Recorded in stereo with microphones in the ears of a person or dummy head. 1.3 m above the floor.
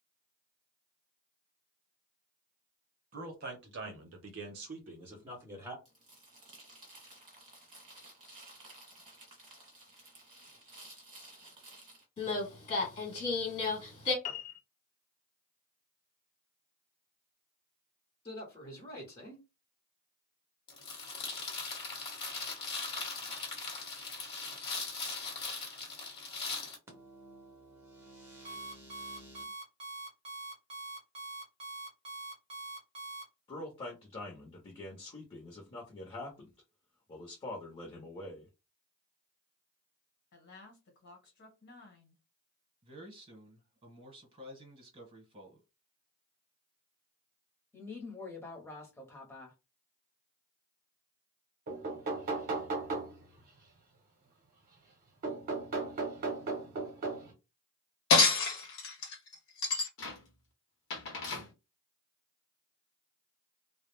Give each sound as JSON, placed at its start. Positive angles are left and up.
{"t": 3.1, "sound": "a man speaking", "side_deg": -40, "distance_m": 1.0}
{"t": 5.8, "sound": "crumpling", "side_deg": -20, "distance_m": 1.6}
{"t": 12.2, "sound": "singing", "side_deg": 35, "distance_m": 1.6}
{"t": 14.2, "sound": "a piano", "side_deg": 35, "distance_m": 0.5}
{"t": 18.2, "sound": "a man speaking", "side_deg": 30, "distance_m": 1.0}
{"t": 20.7, "sound": "crumpling", "side_deg": 30, "distance_m": 1.3}
{"t": 26.9, "sound": "a microwave", "side_deg": -10, "distance_m": 0.7}
{"t": 28.4, "sound": "an alarm clock", "side_deg": -30, "distance_m": 0.8}
{"t": 33.5, "sound": "a man speaking", "side_deg": 25, "distance_m": 0.7}
{"t": 40.3, "sound": "a woman speaking", "side_deg": 55, "distance_m": 1.2}
{"t": 42.8, "sound": "a man speaking", "side_deg": -25, "distance_m": 1.2}
{"t": 47.7, "sound": "a woman speaking", "side_deg": 10, "distance_m": 0.8}
{"t": 51.7, "sound": "knocking", "side_deg": -45, "distance_m": 0.8}
{"t": 58.1, "sound": "breaking glass", "side_deg": 65, "distance_m": 0.9}
{"t": 60.0, "sound": "a cupboard door", "side_deg": 55, "distance_m": 0.9}